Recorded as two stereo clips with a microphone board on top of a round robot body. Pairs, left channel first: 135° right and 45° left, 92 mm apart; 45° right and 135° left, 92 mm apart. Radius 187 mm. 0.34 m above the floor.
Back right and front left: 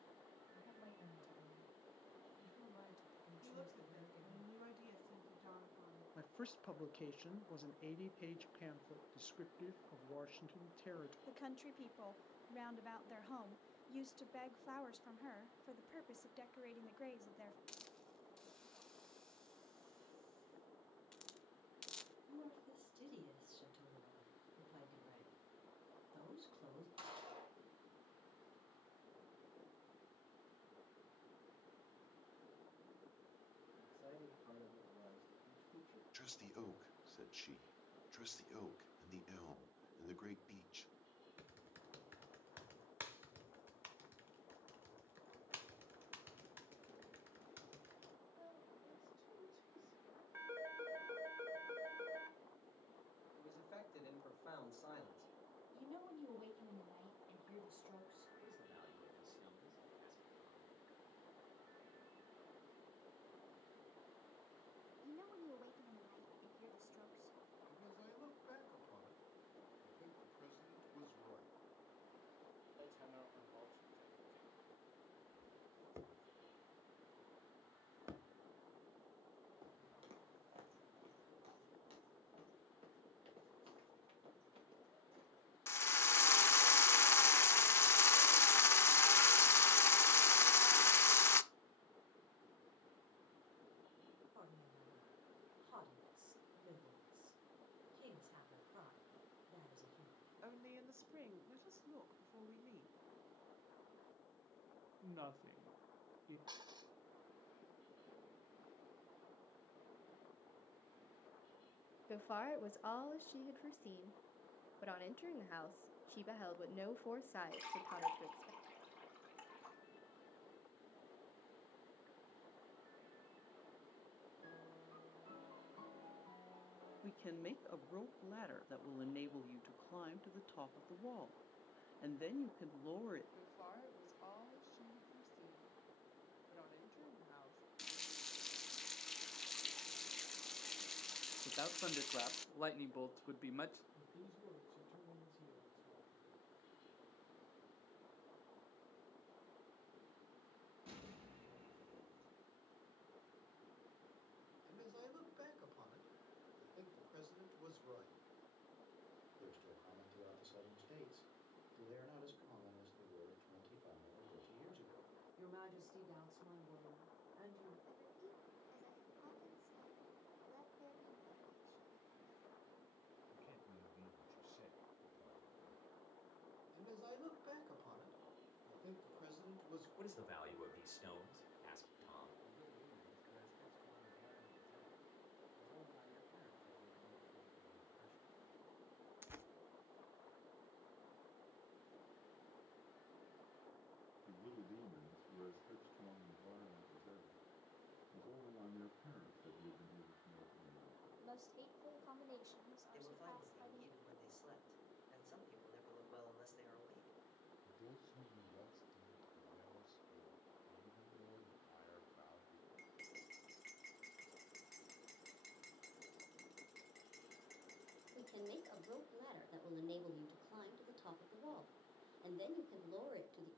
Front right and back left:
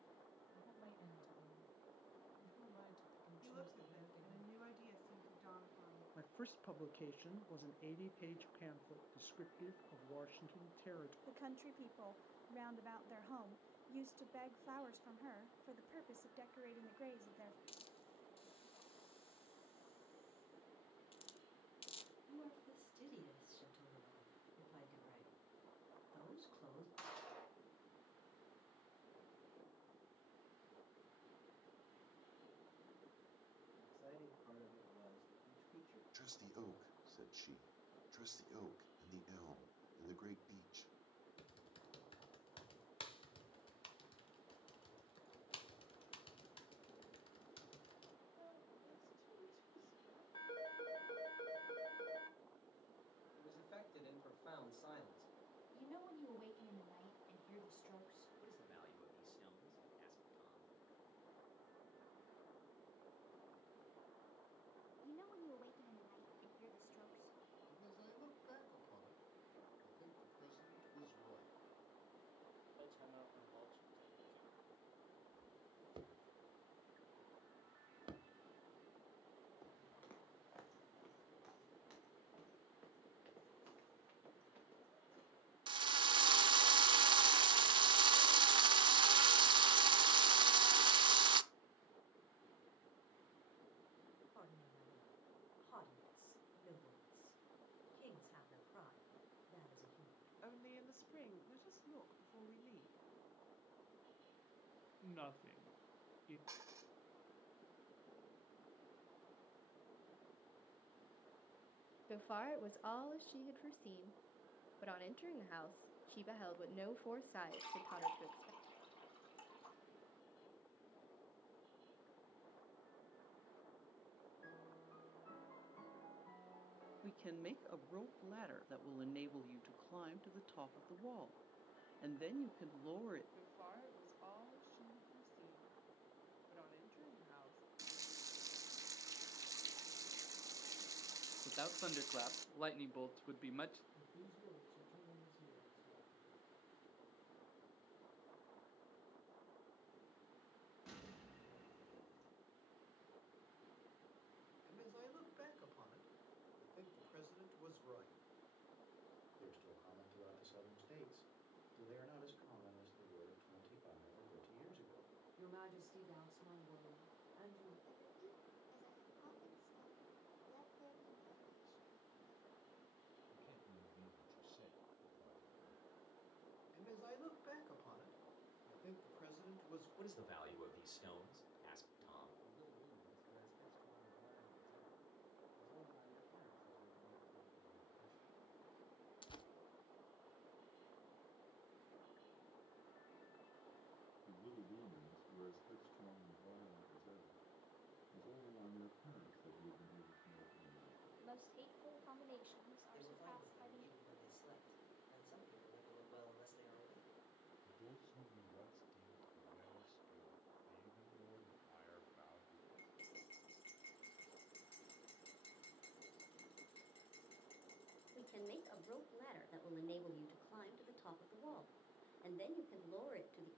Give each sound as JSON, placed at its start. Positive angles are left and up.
{"t": 0.5, "sound": "a woman speaking", "azimuth_deg": -85, "distance_m": 2.0}
{"t": 3.4, "sound": "a woman speaking", "azimuth_deg": 55, "distance_m": 4.5}
{"t": 6.2, "sound": "a woman speaking", "azimuth_deg": -75, "distance_m": 0.8}
{"t": 11.3, "sound": "a woman speaking", "azimuth_deg": 140, "distance_m": 0.9}
{"t": 17.7, "sound": "a hiss", "azimuth_deg": -50, "distance_m": 0.8}
{"t": 22.3, "sound": "a woman speaking", "azimuth_deg": 60, "distance_m": 4.0}
{"t": 27.0, "sound": "a gunshot", "azimuth_deg": 35, "distance_m": 2.5}
{"t": 33.8, "sound": "a man speaking", "azimuth_deg": 50, "distance_m": 4.0}
{"t": 36.1, "sound": "a man speaking", "azimuth_deg": 135, "distance_m": 1.1}
{"t": 41.4, "sound": "typing on a keyboard", "azimuth_deg": -25, "distance_m": 1.2}
{"t": 48.4, "sound": "a woman speaking", "azimuth_deg": 90, "distance_m": 4.0}
{"t": 50.3, "sound": "a phone ringing", "azimuth_deg": -20, "distance_m": 1.5}
{"t": 53.4, "sound": "a man speaking", "azimuth_deg": -80, "distance_m": 2.0}
{"t": 55.7, "sound": "a woman speaking", "azimuth_deg": 35, "distance_m": 3.0}
{"t": 58.4, "sound": "a man speaking", "azimuth_deg": 35, "distance_m": 1.5}
{"t": 65.0, "sound": "a woman speaking", "azimuth_deg": 10, "distance_m": 1.0}
{"t": 67.7, "sound": "a man speaking", "azimuth_deg": -65, "distance_m": 2.5}
{"t": 72.8, "sound": "hammering", "azimuth_deg": 105, "distance_m": 1.0}
{"t": 79.6, "sound": "footsteps", "azimuth_deg": 10, "distance_m": 0.7}
{"t": 85.7, "sound": "a drill", "azimuth_deg": 165, "distance_m": 0.6}
{"t": 94.3, "sound": "a woman speaking", "azimuth_deg": 25, "distance_m": 2.5}
{"t": 100.4, "sound": "a woman speaking", "azimuth_deg": 5, "distance_m": 0.9}
{"t": 105.0, "sound": "a woman speaking", "azimuth_deg": 25, "distance_m": 1.1}
{"t": 106.5, "sound": "dishes clattering", "azimuth_deg": 80, "distance_m": 1.1}
{"t": 112.1, "sound": "a woman speaking", "azimuth_deg": -95, "distance_m": 0.8}
{"t": 117.5, "sound": "a splash", "azimuth_deg": -25, "distance_m": 3.5}
{"t": 124.4, "sound": "a piano", "azimuth_deg": 20, "distance_m": 1.9}
{"t": 127.0, "sound": "a woman speaking", "azimuth_deg": -170, "distance_m": 0.8}
{"t": 133.3, "sound": "a woman speaking", "azimuth_deg": -170, "distance_m": 1.3}
{"t": 137.8, "sound": "a running tap", "azimuth_deg": 145, "distance_m": 0.7}
{"t": 141.4, "sound": "a man speaking", "azimuth_deg": -105, "distance_m": 0.9}
{"t": 143.9, "sound": "a man speaking", "azimuth_deg": -40, "distance_m": 3.5}
{"t": 150.9, "sound": "an explosion", "azimuth_deg": 50, "distance_m": 4.0}
{"t": 154.7, "sound": "a man speaking", "azimuth_deg": 70, "distance_m": 2.0}
{"t": 159.4, "sound": "a man speaking", "azimuth_deg": 60, "distance_m": 4.0}
{"t": 165.4, "sound": "a woman speaking", "azimuth_deg": 85, "distance_m": 1.6}
{"t": 167.9, "sound": "a woman speaking", "azimuth_deg": -5, "distance_m": 2.0}
{"t": 173.3, "sound": "a man speaking", "azimuth_deg": 100, "distance_m": 2.5}
{"t": 176.7, "sound": "a man speaking", "azimuth_deg": 25, "distance_m": 2.5}
{"t": 180.0, "sound": "a man speaking", "azimuth_deg": -75, "distance_m": 2.5}
{"t": 182.4, "sound": "a man speaking", "azimuth_deg": 105, "distance_m": 2.5}
{"t": 189.2, "sound": "tearing paper", "azimuth_deg": -20, "distance_m": 0.6}
{"t": 194.2, "sound": "a man speaking", "azimuth_deg": -25, "distance_m": 3.0}
{"t": 201.2, "sound": "a woman speaking", "azimuth_deg": 70, "distance_m": 1.8}
{"t": 202.9, "sound": "a man speaking", "azimuth_deg": -50, "distance_m": 3.0}
{"t": 207.7, "sound": "a man speaking", "azimuth_deg": -120, "distance_m": 1.7}
{"t": 212.8, "sound": "cutlery clinking", "azimuth_deg": -40, "distance_m": 1.4}
{"t": 218.2, "sound": "a woman speaking", "azimuth_deg": 25, "distance_m": 1.7}